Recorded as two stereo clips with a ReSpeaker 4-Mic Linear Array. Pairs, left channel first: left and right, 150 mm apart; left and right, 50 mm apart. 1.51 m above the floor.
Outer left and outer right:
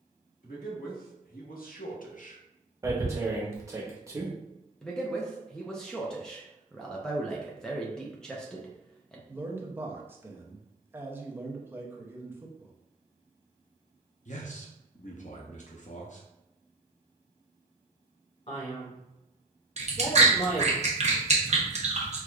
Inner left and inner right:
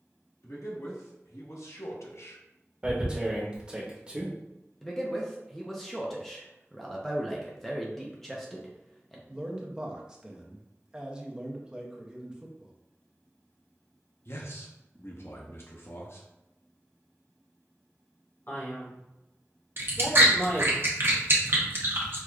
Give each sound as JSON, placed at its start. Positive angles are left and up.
{"t": 0.4, "sound": "a man speaking", "side_deg": 80, "distance_m": 1.6}
{"t": 2.8, "sound": "tearing paper", "side_deg": -20, "distance_m": 0.8}
{"t": 4.8, "sound": "a man speaking", "side_deg": 5, "distance_m": 0.6}
{"t": 9.3, "sound": "a man speaking", "side_deg": -15, "distance_m": 0.7}
{"t": 14.2, "sound": "a man speaking", "side_deg": 55, "distance_m": 0.6}
{"t": 18.5, "sound": "a man speaking", "side_deg": 45, "distance_m": 2.0}
{"t": 19.8, "sound": "chewing", "side_deg": -45, "distance_m": 0.8}